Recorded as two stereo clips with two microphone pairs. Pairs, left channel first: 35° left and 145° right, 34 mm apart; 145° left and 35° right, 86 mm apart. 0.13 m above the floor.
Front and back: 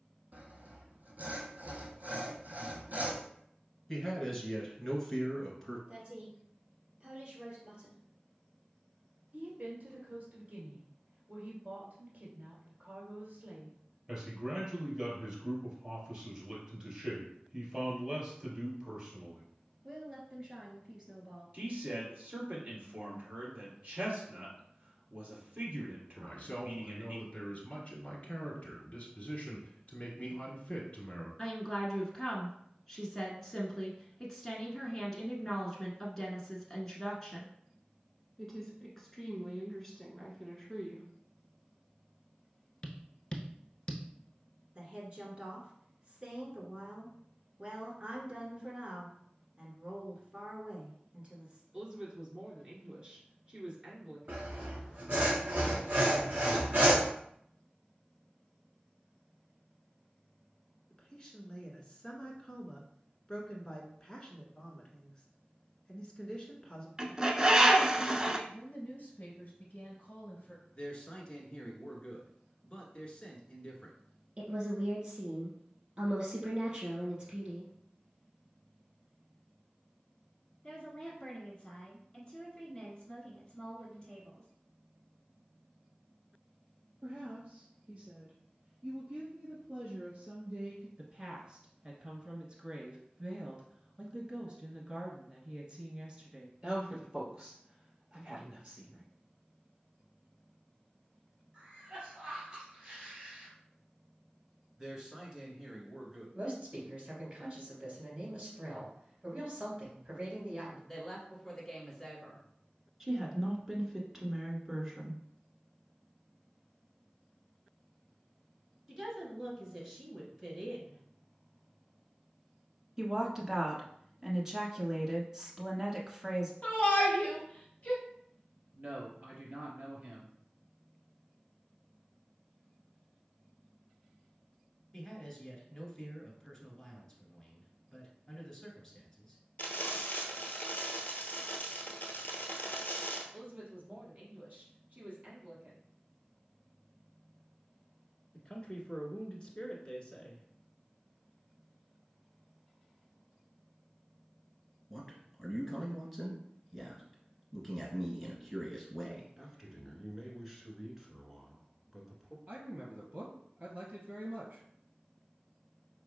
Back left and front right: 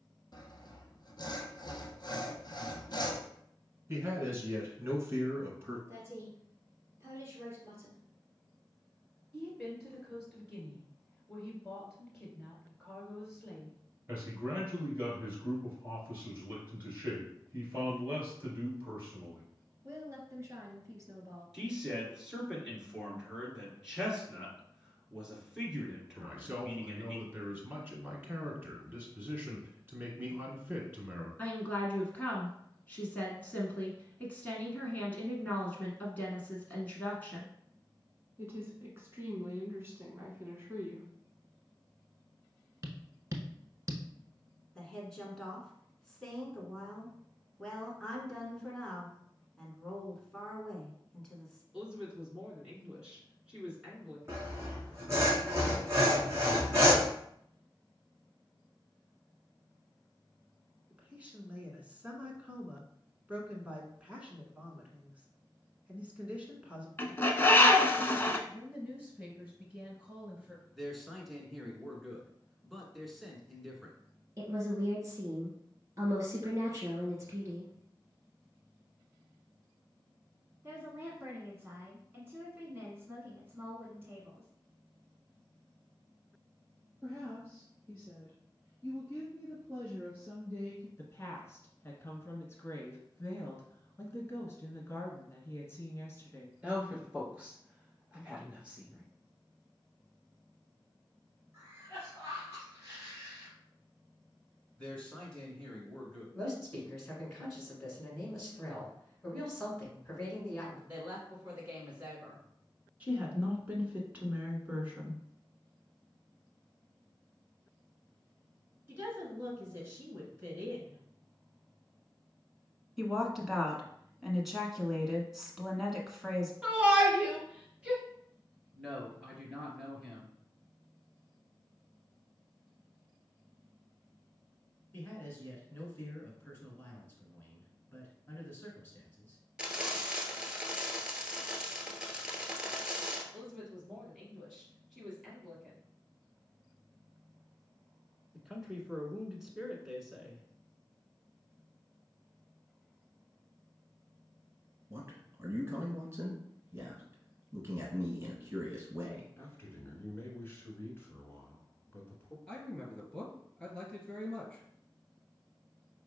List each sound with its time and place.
0.3 s sawing: straight behind, 0.9 m
3.9 s a man speaking: 35° right, 1.3 m
5.9 s a woman speaking: 90° right, 2 m
9.3 s a woman speaking: 125° right, 1.8 m
14.1 s a man speaking: 95° right, 2 m
19.8 s a woman speaking: 80° right, 2.5 m
21.5 s a man speaking: 120° right, 1.8 m
26.2 s a man speaking: 15° left, 1.3 m
31.4 s a woman speaking: 110° left, 1.2 m
38.4 s a woman speaking: 40° right, 1.2 m
42.8 s tapping: 15° right, 0.8 m
44.8 s a woman speaking: 140° right, 1.4 m
51.7 s a woman speaking: 105° right, 1.9 m
54.3 s sawing: 95° right, 2.5 m
60.9 s a woman speaking: 5° left, 1.1 m
67.0 s a bird: 175° left, 0.5 m
68.5 s a woman speaking: 35° left, 1.4 m
70.7 s a man speaking: 55° left, 1.2 m
74.4 s a woman speaking: 85° right, 2.5 m
80.6 s a woman speaking: 10° left, 1.7 m
87.0 s a woman speaking: 105° right, 2.5 m
91.0 s a woman speaking: straight behind, 1.3 m
96.6 s a woman speaking: 105° right, 2.5 m
101.5 s a cough: 85° right, 2 m
104.8 s a man speaking: 160° right, 1.6 m
106.3 s a man speaking: 135° right, 1.9 m
110.9 s a woman speaking: 50° right, 1.2 m
113.0 s a woman speaking: 85° right, 1.4 m
118.9 s a woman speaking: 80° right, 2.0 m
123.0 s a woman speaking: 115° right, 1.1 m
126.6 s a shout: 35° left, 1.5 m
128.7 s a man speaking: 120° right, 2 m
134.9 s a man speaking: 100° left, 1.4 m
139.6 s frying: 45° left, 0.9 m
143.3 s a woman speaking: 120° right, 3 m
148.3 s a man speaking: 45° left, 1.1 m
154.9 s a man speaking: 60° right, 1.7 m
159.4 s a man speaking: 150° left, 1.3 m
162.5 s a man speaking: 135° right, 1.9 m